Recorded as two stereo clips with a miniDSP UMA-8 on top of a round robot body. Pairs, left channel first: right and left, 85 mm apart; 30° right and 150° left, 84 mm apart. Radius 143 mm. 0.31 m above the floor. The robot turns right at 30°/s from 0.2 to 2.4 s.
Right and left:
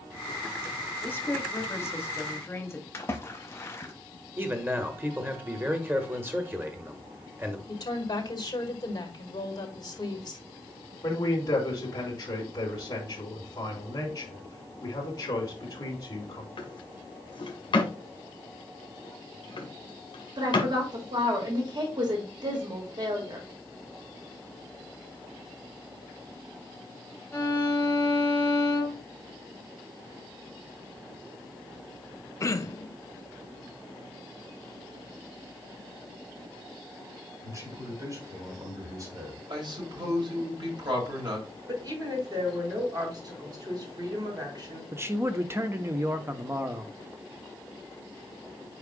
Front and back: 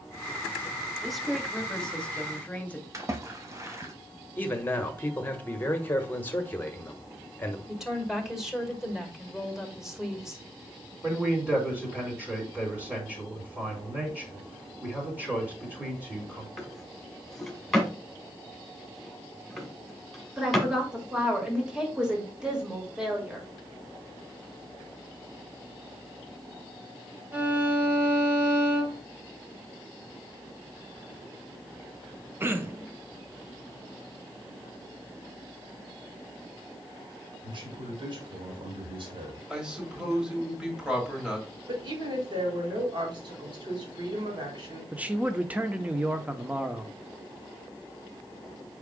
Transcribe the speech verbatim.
This great river system drains it. Even now, people have to be very careful in circulating them. And the... He turned back his shirt at the neck and rolled up his sleeves. When we endeavour to penetrate their essential and final nature, we have a choice between two conflicts. But I forgot the flour, and the cake was a dismal failure. She put a dishcloth under his head. I suppose it would be proper enough. But even if there were no obstacles to his freedom of action... But she would return to New York on the morrow.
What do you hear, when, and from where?
1.0 s a woman speaking: 125° right, 1.6 m; by 2.8 s 85° right, 1.6 m
2.9 s a splash: 155° right, 1.1 m
4.4 s a man speaking: 30° left, 1.5 m
7.7 s a woman speaking: 125° right, 2 m
11.0 s a man speaking: 140° right, 3 m
16.6 s a drawer: 120° right, 1.6 m
20.4 s a woman speaking: 70° left, 2 m
27.3 s a violin: 145° right, 1.9 m
32.4 s throat clearing: 145° right, 0.6 m
37.4 s a man speaking: 140° left, 4 m
39.5 s a man speaking: 70° left, 2.5 m
41.7 s a woman speaking: 125° left, 4 m
44.9 s a man speaking: 90° left, 1.0 m